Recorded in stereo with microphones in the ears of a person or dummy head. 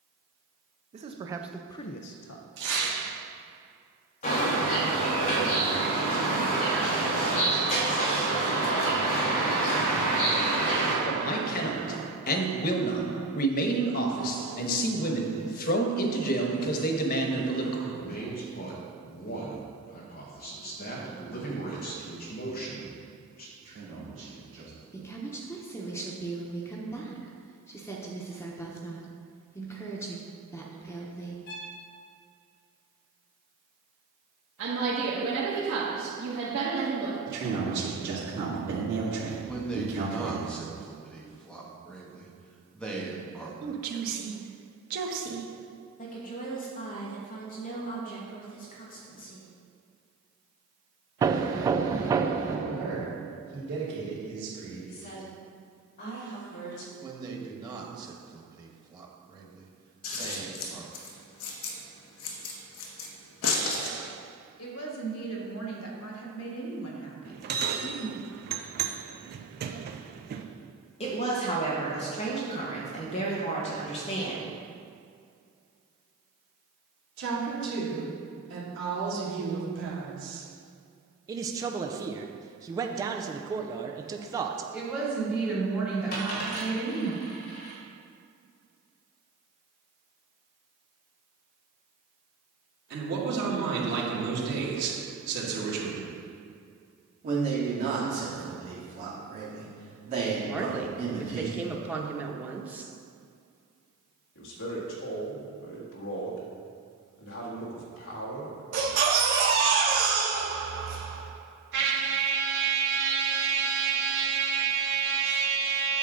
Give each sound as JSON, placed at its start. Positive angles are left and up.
{"t": 0.9, "sound": "a man speaking", "side_deg": -35, "distance_m": 0.9}
{"t": 2.6, "sound": "tearing paper", "side_deg": -60, "distance_m": 1.9}
{"t": 4.2, "sound": "a bird", "side_deg": 40, "distance_m": 1.9}
{"t": 11.1, "sound": "a man speaking", "side_deg": 50, "distance_m": 1.0}
{"t": 17.9, "sound": "a man speaking", "side_deg": 45, "distance_m": 1.5}
{"t": 23.6, "sound": "a man speaking", "side_deg": -45, "distance_m": 3.0}
{"t": 24.9, "sound": "a woman speaking", "side_deg": 10, "distance_m": 0.8}
{"t": 31.5, "sound": "a violin", "side_deg": 45, "distance_m": 1.0}
{"t": 34.6, "sound": "a woman speaking", "side_deg": -75, "distance_m": 1.7}
{"t": 37.3, "sound": "a man speaking", "side_deg": -60, "distance_m": 2.0}
{"t": 39.5, "sound": "a man speaking", "side_deg": 5, "distance_m": 1.3}
{"t": 43.6, "sound": "a woman speaking", "side_deg": -55, "distance_m": 1.2}
{"t": 46.0, "sound": "a woman speaking", "side_deg": 40, "distance_m": 1.7}
{"t": 51.2, "sound": "hammering", "side_deg": -20, "distance_m": 0.6}
{"t": 52.7, "sound": "a man speaking", "side_deg": -65, "distance_m": 3.0}
{"t": 54.9, "sound": "a woman speaking", "side_deg": 50, "distance_m": 2.5}
{"t": 57.0, "sound": "a man speaking", "side_deg": -25, "distance_m": 1.3}
{"t": 60.0, "sound": "scissors", "side_deg": 70, "distance_m": 1.2}
{"t": 64.6, "sound": "a woman speaking", "side_deg": 90, "distance_m": 1.4}
{"t": 67.2, "sound": "a bell", "side_deg": -50, "distance_m": 0.6}
{"t": 71.0, "sound": "a woman speaking", "side_deg": 30, "distance_m": 1.7}
{"t": 77.2, "sound": "a woman speaking", "side_deg": -70, "distance_m": 2.5}
{"t": 81.3, "sound": "a man speaking", "side_deg": -20, "distance_m": 0.6}
{"t": 84.7, "sound": "a woman speaking", "side_deg": -10, "distance_m": 2.5}
{"t": 86.1, "sound": "a dropped coin", "side_deg": 50, "distance_m": 2.0}
{"t": 92.9, "sound": "a man speaking", "side_deg": -60, "distance_m": 2.0}
{"t": 97.2, "sound": "a man speaking", "side_deg": -40, "distance_m": 1.9}
{"t": 100.5, "sound": "a woman speaking", "side_deg": -10, "distance_m": 0.9}
{"t": 104.3, "sound": "a man speaking", "side_deg": 65, "distance_m": 1.7}
{"t": 108.7, "sound": "a baby crying", "side_deg": -50, "distance_m": 1.7}
{"t": 111.7, "sound": "a trumpet", "side_deg": -65, "distance_m": 1.2}